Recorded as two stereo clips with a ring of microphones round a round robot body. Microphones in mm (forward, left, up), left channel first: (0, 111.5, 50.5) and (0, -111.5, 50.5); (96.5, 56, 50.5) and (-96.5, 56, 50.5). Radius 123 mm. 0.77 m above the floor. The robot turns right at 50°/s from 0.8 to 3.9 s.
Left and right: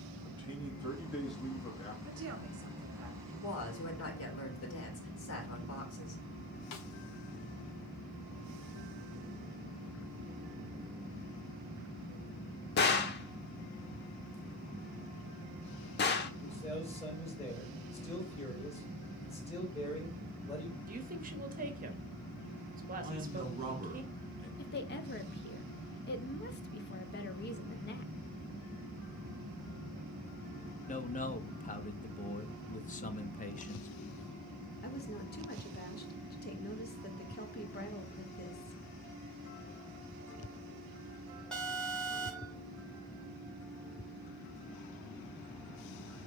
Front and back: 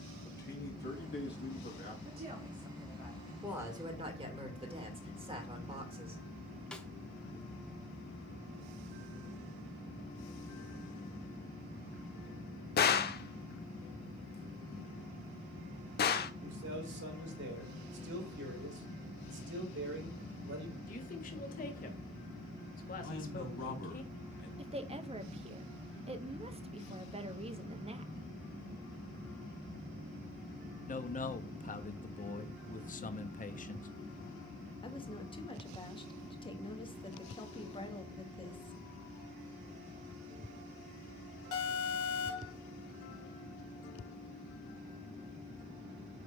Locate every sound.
0.2 s a man speaking: 25° right, 1.6 m; by 1.9 s 35° left, 1.6 m
2.0 s a woman speaking: 120° right, 3.5 m; by 3.3 s 60° right, 3.5 m
3.4 s a woman speaking: 95° left, 2.5 m; by 6.2 s 115° left, 2.5 m
6.7 s a snare drum: 85° left, 1.2 m
12.8 s a gunshot: 40° left, 0.8 m
16.4 s a man speaking: 155° left, 3.5 m
20.9 s a woman speaking: 40° right, 1.3 m
23.0 s a man speaking: 25° right, 3.5 m
24.6 s a woman speaking: 125° left, 1.1 m
30.9 s a man speaking: 40° left, 1.0 m
34.8 s a woman speaking: 60° left, 1.5 m
41.5 s an alarm: 5° left, 2 m